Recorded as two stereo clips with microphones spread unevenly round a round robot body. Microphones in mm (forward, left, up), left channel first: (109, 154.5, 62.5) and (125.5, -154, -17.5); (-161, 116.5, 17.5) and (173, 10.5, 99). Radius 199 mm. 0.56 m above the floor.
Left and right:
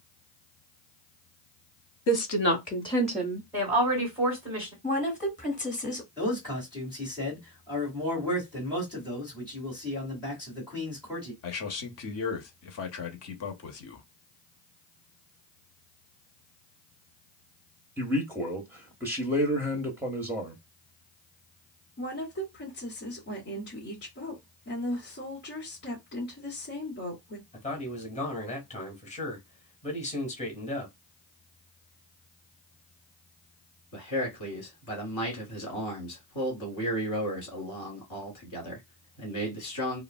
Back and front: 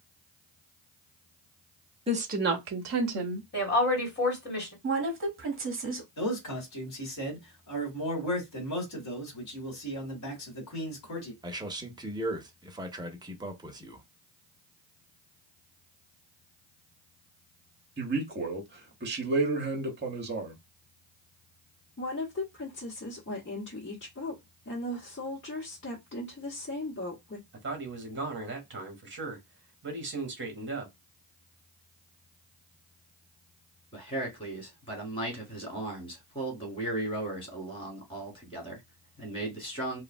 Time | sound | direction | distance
2.1 | a woman speaking | 65° left | 0.9 m
3.5 | a woman speaking | 160° right | 1.9 m
4.8 | a woman speaking | 25° left | 1.3 m
6.2 | a man speaking | 175° right | 1.6 m
11.4 | a man speaking | 75° left | 0.8 m
18.0 | a man speaking | 65° right | 0.9 m
22.0 | a woman speaking | 150° left | 1.1 m
27.5 | a man speaking | 20° left | 1.3 m
33.9 | a man speaking | 110° left | 1.6 m